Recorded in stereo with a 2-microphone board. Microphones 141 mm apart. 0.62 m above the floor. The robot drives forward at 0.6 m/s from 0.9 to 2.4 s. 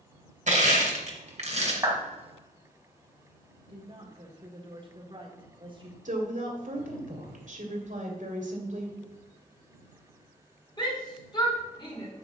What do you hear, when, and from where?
0.5 s crushing: 55° right (ahead or behind), 2.5 m; by 1.7 s 45° right (ahead or behind), 3 m
1.8 s a clap: 20° right (ahead or behind), 3 m
3.7 s a woman speaking: 35° right (ahead or behind), 1.8 m
6.0 s a woman speaking: 65° right (ahead or behind), 1.9 m
10.8 s a shout: 30° left (ahead or behind), 2.5 m